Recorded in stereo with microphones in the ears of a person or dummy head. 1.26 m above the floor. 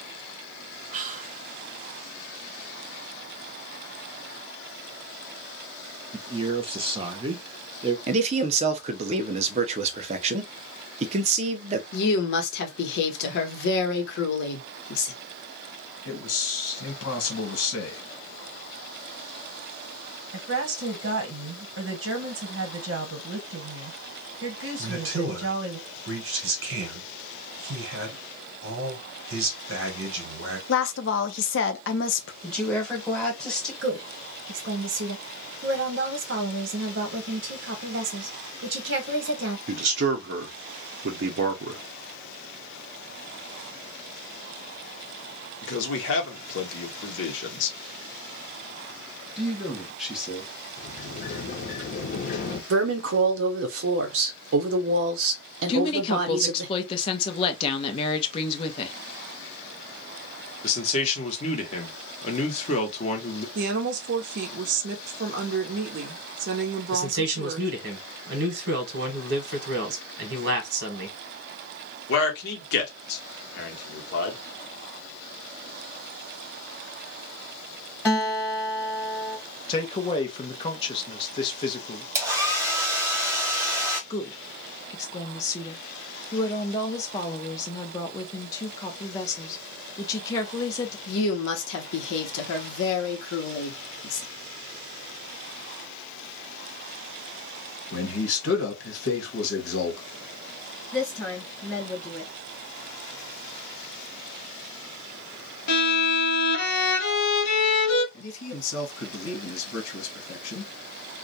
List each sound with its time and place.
0.9 s whispering: 45° right (ahead or behind), 0.6 m
6.1 s a man speaking: 25° right (ahead or behind), 0.5 m
8.1 s a man speaking: 35° right (ahead or behind), 0.5 m
11.9 s a woman speaking: 70° left (ahead or behind), 1.0 m
16.1 s a man speaking: 75° left (ahead or behind), 1.4 m
20.3 s a woman speaking: 75° right (ahead or behind), 1.0 m
24.8 s a man speaking: 65° right (ahead or behind), 1.0 m
30.7 s a woman speaking: 60° left (ahead or behind), 0.5 m
32.4 s a woman speaking: 5° left (ahead or behind), 1.0 m
33.8 s a woman speaking: 65° right (ahead or behind), 1.1 m
39.7 s a man speaking: 60° right (ahead or behind), 0.6 m
45.6 s a man speaking: 70° left (ahead or behind), 1.0 m
49.4 s a man speaking: centre (ahead or behind), 1.1 m
50.8 s a sliding door: 40° left (ahead or behind), 0.7 m
52.7 s a woman speaking: 80° right, 0.7 m
55.7 s a woman speaking: 35° left (ahead or behind), 0.6 m
60.6 s a man speaking: 40° left (ahead or behind), 0.9 m
63.5 s a woman speaking: 60° right (ahead or behind), 0.5 m
66.9 s a man speaking: 65° right (ahead or behind), 1.0 m
72.1 s a man speaking: 60° left (ahead or behind), 1.0 m
78.0 s a guitar: 15° left (ahead or behind), 1.3 m
79.7 s a man speaking: 30° left (ahead or behind), 0.6 m
82.2 s a hair dryer: 15° right (ahead or behind), 0.8 m
84.1 s a woman speaking: 25° left (ahead or behind), 0.7 m
91.1 s a woman speaking: 85° left, 0.8 m
97.9 s a man speaking: 80° left, 1.3 m
100.9 s a woman speaking: 15° left (ahead or behind), 1.3 m
105.7 s a violin: 60° left (ahead or behind), 1.2 m
108.1 s a man speaking: 90° left, 1.4 m